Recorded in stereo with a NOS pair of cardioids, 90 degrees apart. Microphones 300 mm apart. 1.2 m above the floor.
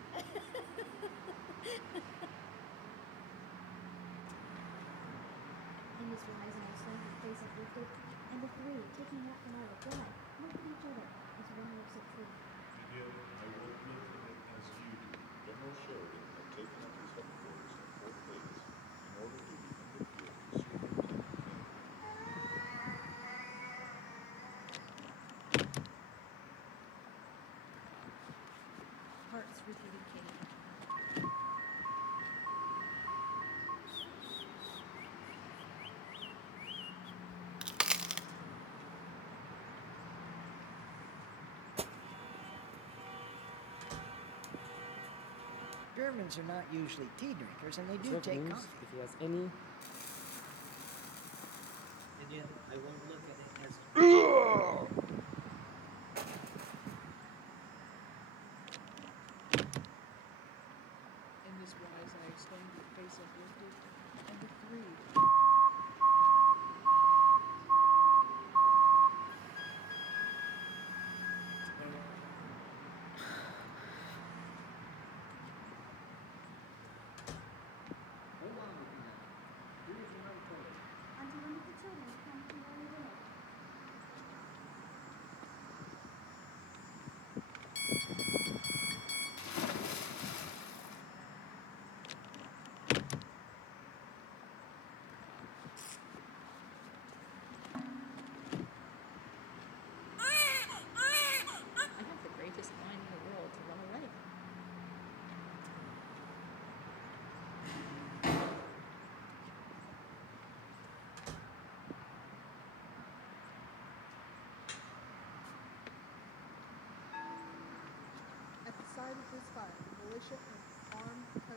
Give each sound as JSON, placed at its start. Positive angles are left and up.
{"t": 0.1, "sound": "a giggle", "azimuth_deg": 25, "distance_m": 0.5}
{"t": 6.0, "sound": "a woman speaking", "azimuth_deg": -40, "distance_m": 2.0}
{"t": 12.7, "sound": "a man speaking", "azimuth_deg": 35, "distance_m": 9.0}
{"t": 15.4, "sound": "a man speaking", "azimuth_deg": 20, "distance_m": 5.0}
{"t": 22.0, "sound": "a cat meowing", "azimuth_deg": 20, "distance_m": 5.5}
{"t": 29.3, "sound": "a woman speaking", "azimuth_deg": 50, "distance_m": 1.4}
{"t": 30.9, "sound": "an alarm", "azimuth_deg": -15, "distance_m": 1.2}
{"t": 33.9, "sound": "a bird", "azimuth_deg": 45, "distance_m": 1.4}
{"t": 37.3, "sound": "a crack", "azimuth_deg": -5, "distance_m": 1.3}
{"t": 41.8, "sound": "an alarm", "azimuth_deg": -20, "distance_m": 0.9}
{"t": 46.0, "sound": "a man speaking", "azimuth_deg": -70, "distance_m": 0.9}
{"t": 48.0, "sound": "a man speaking", "azimuth_deg": 20, "distance_m": 0.7}
{"t": 49.8, "sound": "frying", "azimuth_deg": 30, "distance_m": 5.5}
{"t": 52.2, "sound": "a man speaking", "azimuth_deg": -45, "distance_m": 3.0}
{"t": 54.0, "sound": "a scream", "azimuth_deg": -20, "distance_m": 0.6}
{"t": 56.1, "sound": "footsteps", "azimuth_deg": -35, "distance_m": 4.0}
{"t": 61.4, "sound": "a woman speaking", "azimuth_deg": 30, "distance_m": 1.7}
{"t": 65.2, "sound": "a siren", "azimuth_deg": -10, "distance_m": 2.5}
{"t": 69.3, "sound": "a flute", "azimuth_deg": 60, "distance_m": 4.0}
{"t": 71.8, "sound": "a bicycle bell", "azimuth_deg": 65, "distance_m": 4.5}
{"t": 73.2, "sound": "breathing", "azimuth_deg": 40, "distance_m": 3.0}
{"t": 78.4, "sound": "a man speaking", "azimuth_deg": 55, "distance_m": 2.5}
{"t": 81.2, "sound": "a woman speaking", "azimuth_deg": -10, "distance_m": 3.0}
{"t": 87.8, "sound": "an alarm clock", "azimuth_deg": 40, "distance_m": 6.0}
{"t": 89.4, "sound": "a splash", "azimuth_deg": 65, "distance_m": 2.0}
{"t": 95.8, "sound": "tape being pulled", "azimuth_deg": 25, "distance_m": 1.0}
{"t": 97.7, "sound": "dishes clattering", "azimuth_deg": -5, "distance_m": 1.4}
{"t": 100.2, "sound": "a baby crying", "azimuth_deg": 5, "distance_m": 1.4}
{"t": 102.0, "sound": "a woman speaking", "azimuth_deg": 35, "distance_m": 1.5}
{"t": 107.6, "sound": "a drawer", "azimuth_deg": 30, "distance_m": 4.5}
{"t": 114.6, "sound": "dripping", "azimuth_deg": 40, "distance_m": 2.5}
{"t": 117.1, "sound": "a bell", "azimuth_deg": 65, "distance_m": 4.0}
{"t": 118.7, "sound": "a woman speaking", "azimuth_deg": 10, "distance_m": 1.8}